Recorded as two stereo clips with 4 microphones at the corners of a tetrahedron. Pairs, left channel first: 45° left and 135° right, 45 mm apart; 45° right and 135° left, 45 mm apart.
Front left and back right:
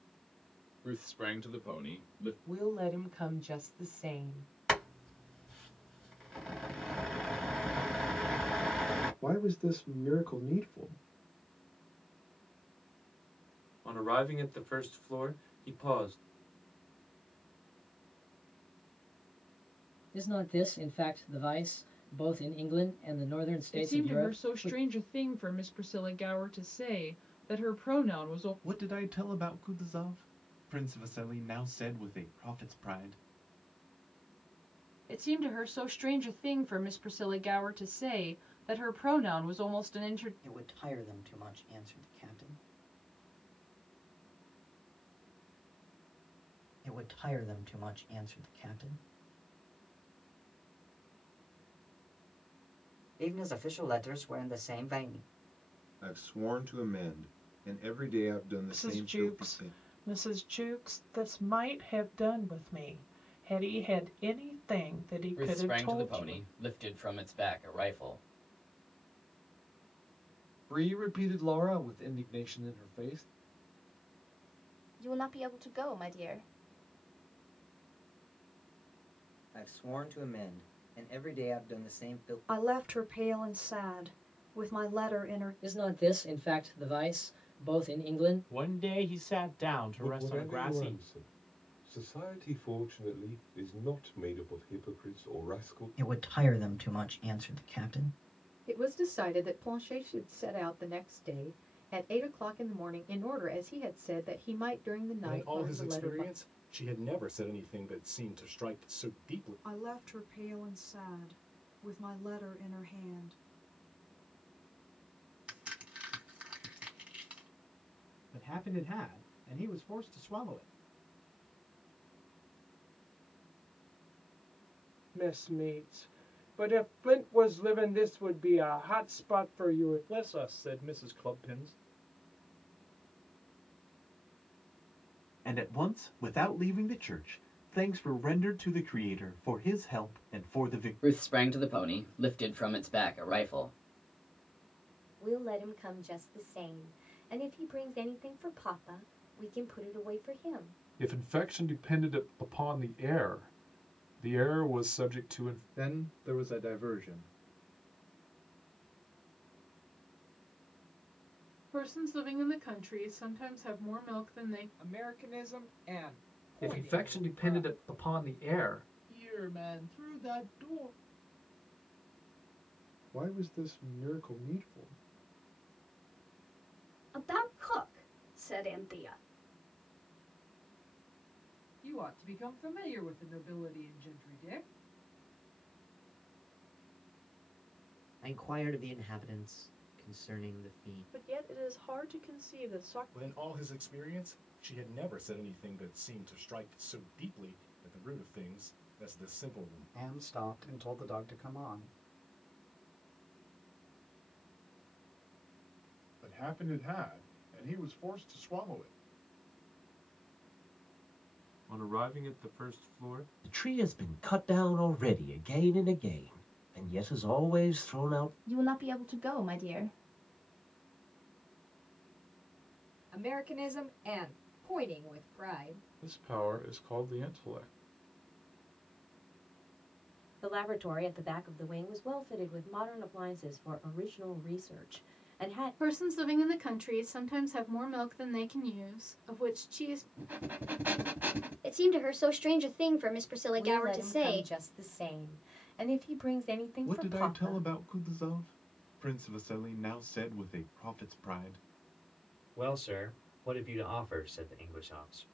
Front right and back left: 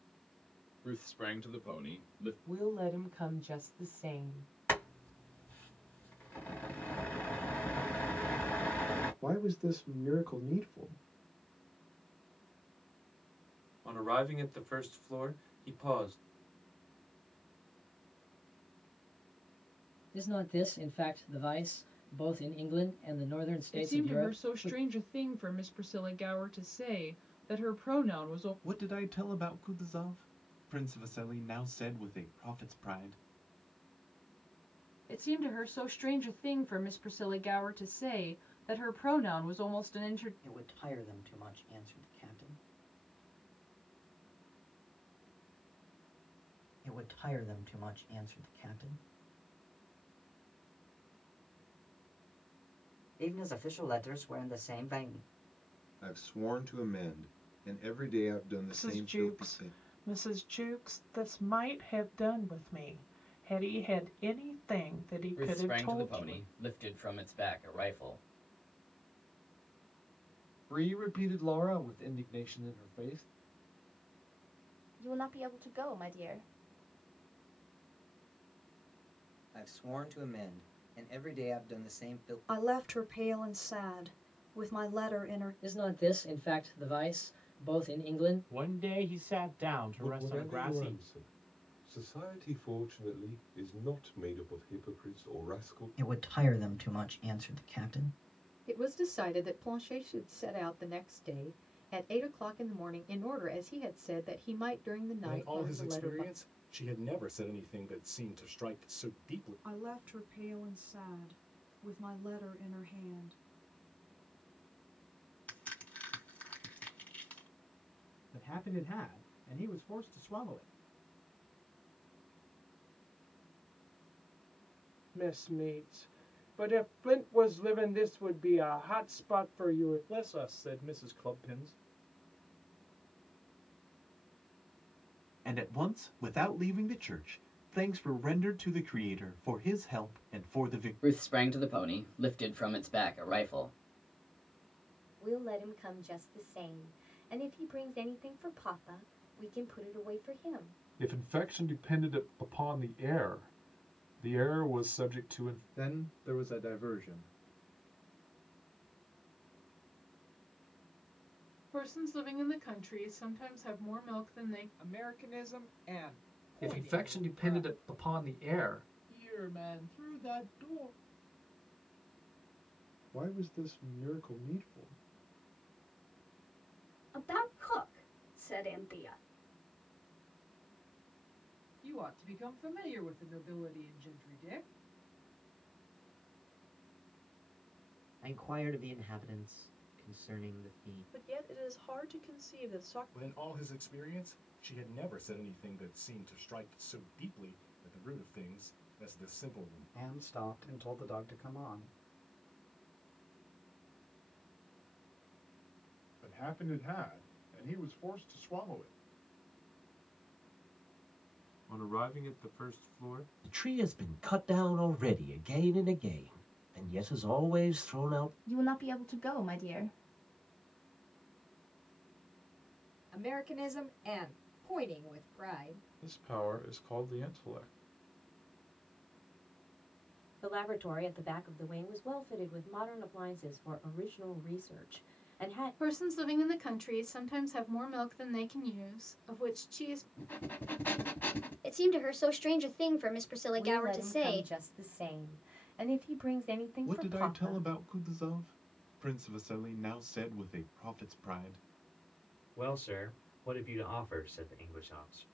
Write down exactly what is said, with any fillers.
Ruth sprang to the pony. Lift. We'll let him come just the same. Why was this miracle needful? On arriving at the first floor, he paused. Is not this, in fact, the vice, both in England and the northern states of Europe? It seemed to her so strange a thing for Miss Priscilla Gower to say that her pronoun was... What did I tell about Kutuzov? Prince Vasily now said with a prophet's pride. It seemed to her so strange a thing for Miss Priscilla Gower to say that her pronoun was almost an inter... It would tire them too much, answered the captain. It would tire them too much, answered the captain. Even his official letters were in the same vein. I've sworn to amend, and every day I've done the same filthy thing. Missus Jukes, this might have done with me, had he had anything that he Ruth could have told you. Ruth sprang to the pony, lifted from its back a rifle. Bree, repeated Laura with indignation in her face. You will not be able to go, my dear. I've sworn to amend, and every day I've done the same filth. I left her pale and sad, with my letter in her... Is not this, in fact, the vice, both in England? One day he sat down to rest on a grassy... Society, fortunately, is not made up of hypocrites or rascals. It would tire them too much, answered the captain. It was decided that Planchet should set out the next day at eight o'clock in the morning in order, as he had said, that he might during the night learn the letter. In all his experience, she had never said anything that seemed to strike so deeply. I left her pale and sad, with my letter in her hand. But happen it had, and he was forced to swallow it. Messmates, but if Flint was living, this would be a hot spot for you. Bless us, said Missus Clubpins. And at once, without leaving the church, thanks were rendered to the Creator for his help and for the victory. Ruth sprang to the pony, lifted from its back a rifle. We'll let him come just the same, and if he brings anything for Papa, we can put it away for him. If infection depended upon the air, the air was subject to it. Then there was a diversion. Persons living in the country sometimes have more milk than they... Americanism and... If infection depended upon the air... Here, man, through that door. Why was this miracle needful? About cook, said Anthea. You ought to become familiar with the nobility and gentry, Dick. I inquired of the inhabitants concerning the theme. But yet it is hard to conceive that Socrates... In all his experience, she had never said anything that seemed to strike so deeply at the root of things as this simple one. Anne stopped and told the dog to come on. But happened it had, and he was forced to swallow it. On arriving at the first floor... The tree has been cut down already again and again, and yet is always thrown out... You will not be able to go, my dear. Americanism and pointing with pride. This power is called the intellect. The laboratory at the back of the wing was well fitted with modern appliances for original research, and had... Persons living in the country sometimes have more milk than they can use, of which cheese... It seemed to her so strange a thing for Miss Priscilla Gower to say. Just the same. And if he brings anything for Papa... What did I tell about Kutuzov? Prince Vasily now said with a prophet's pride. Well, sir, what have you to offer? Said the English officer.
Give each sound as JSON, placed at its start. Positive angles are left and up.
{"t": 0.8, "sound": "a man speaking", "azimuth_deg": -90, "distance_m": 1.2}
{"t": 2.5, "sound": "a woman speaking", "azimuth_deg": 165, "distance_m": 1.2}
{"t": 4.7, "sound": "boiling", "azimuth_deg": -30, "distance_m": 2.0}
{"t": 9.2, "sound": "a man speaking", "azimuth_deg": 65, "distance_m": 1.5}
{"t": 13.8, "sound": "a man speaking", "azimuth_deg": 55, "distance_m": 1.4}
{"t": 20.1, "sound": "a man speaking", "azimuth_deg": -5, "distance_m": 1.4}
{"t": 23.7, "sound": "a woman speaking", "azimuth_deg": 80, "distance_m": 0.8}
{"t": 28.6, "sound": "a man speaking", "azimuth_deg": -95, "distance_m": 1.7}
{"t": 35.1, "sound": "a woman speaking", "azimuth_deg": -80, "distance_m": 1.9}
{"t": 40.4, "sound": "a man speaking", "azimuth_deg": -55, "distance_m": 1.8}
{"t": 46.8, "sound": "a man speaking", "azimuth_deg": -35, "distance_m": 2.0}
{"t": 53.2, "sound": "a man speaking", "azimuth_deg": -40, "distance_m": 1.8}
{"t": 56.0, "sound": "a man speaking", "azimuth_deg": -95, "distance_m": 1.5}
{"t": 58.7, "sound": "a woman speaking", "azimuth_deg": -85, "distance_m": 1.7}
{"t": 65.4, "sound": "a man speaking", "azimuth_deg": -35, "distance_m": 2.0}
{"t": 70.7, "sound": "a man speaking", "azimuth_deg": -55, "distance_m": 1.2}
{"t": 75.0, "sound": "a woman speaking", "azimuth_deg": 145, "distance_m": 1.2}
{"t": 79.5, "sound": "a man speaking", "azimuth_deg": 40, "distance_m": 1.0}
{"t": 82.5, "sound": "a woman speaking", "azimuth_deg": -145, "distance_m": 1.0}
{"t": 85.6, "sound": "a man speaking", "azimuth_deg": -80, "distance_m": 1.3}
{"t": 88.5, "sound": "a man speaking", "azimuth_deg": 115, "distance_m": 1.1}
{"t": 90.0, "sound": "a man speaking", "azimuth_deg": 15, "distance_m": 1.3}
{"t": 96.0, "sound": "a man speaking", "azimuth_deg": 10, "distance_m": 1.7}
{"t": 98.7, "sound": "a woman speaking", "azimuth_deg": -155, "distance_m": 1.0}
{"t": 105.2, "sound": "a man speaking", "azimuth_deg": -165, "distance_m": 0.9}
{"t": 109.6, "sound": "a woman speaking", "azimuth_deg": 160, "distance_m": 1.5}
{"t": 115.5, "sound": "a crack", "azimuth_deg": -75, "distance_m": 2.0}
{"t": 118.3, "sound": "a man speaking", "azimuth_deg": -30, "distance_m": 2.0}
{"t": 125.2, "sound": "a woman speaking", "azimuth_deg": -155, "distance_m": 0.9}
{"t": 130.1, "sound": "a man speaking", "azimuth_deg": -165, "distance_m": 0.9}
{"t": 135.4, "sound": "a man speaking", "azimuth_deg": 65, "distance_m": 1.1}
{"t": 141.0, "sound": "a man speaking", "azimuth_deg": 0, "distance_m": 1.0}
{"t": 145.2, "sound": "a woman speaking", "azimuth_deg": 175, "distance_m": 1.1}
{"t": 151.0, "sound": "a man speaking", "azimuth_deg": 160, "distance_m": 1.2}
{"t": 155.8, "sound": "a man speaking", "azimuth_deg": -90, "distance_m": 1.3}
{"t": 161.7, "sound": "a woman speaking", "azimuth_deg": -100, "distance_m": 0.9}
{"t": 164.8, "sound": "a woman speaking", "azimuth_deg": -90, "distance_m": 1.6}
{"t": 166.6, "sound": "a man speaking", "azimuth_deg": 50, "distance_m": 1.6}
{"t": 169.1, "sound": "a woman speaking", "azimuth_deg": -50, "distance_m": 1.6}
{"t": 173.1, "sound": "a man speaking", "azimuth_deg": -85, "distance_m": 1.4}
{"t": 177.1, "sound": "a woman speaking", "azimuth_deg": -45, "distance_m": 1.9}
{"t": 181.8, "sound": "a woman speaking", "azimuth_deg": 35, "distance_m": 1.7}
{"t": 188.2, "sound": "a man speaking", "azimuth_deg": 120, "distance_m": 1.1}
{"t": 191.1, "sound": "a woman speaking", "azimuth_deg": -135, "distance_m": 0.9}
{"t": 193.1, "sound": "a man speaking", "azimuth_deg": -80, "distance_m": 1.3}
{"t": 199.9, "sound": "a man speaking", "azimuth_deg": -30, "distance_m": 1.6}
{"t": 206.2, "sound": "a man speaking", "azimuth_deg": -50, "distance_m": 1.4}
{"t": 211.7, "sound": "a man speaking", "azimuth_deg": -85, "distance_m": 1.8}
{"t": 213.4, "sound": "a man speaking", "azimuth_deg": 85, "distance_m": 1.1}
{"t": 218.5, "sound": "a woman speaking", "azimuth_deg": -95, "distance_m": 1.3}
{"t": 223.1, "sound": "a woman speaking", "azimuth_deg": -160, "distance_m": 1.2}
{"t": 226.0, "sound": "a man speaking", "azimuth_deg": -110, "distance_m": 0.9}
{"t": 230.4, "sound": "a woman speaking", "azimuth_deg": -55, "distance_m": 1.8}
{"t": 235.8, "sound": "a woman speaking", "azimuth_deg": -110, "distance_m": 0.9}
{"t": 240.2, "sound": "breathing", "azimuth_deg": -85, "distance_m": 0.5}
{"t": 241.6, "sound": "a woman speaking", "azimuth_deg": -110, "distance_m": 1.0}
{"t": 243.6, "sound": "a woman speaking", "azimuth_deg": 145, "distance_m": 1.5}
{"t": 246.8, "sound": "a man speaking", "azimuth_deg": 75, "distance_m": 1.0}
{"t": 252.6, "sound": "a man speaking", "azimuth_deg": -40, "distance_m": 1.9}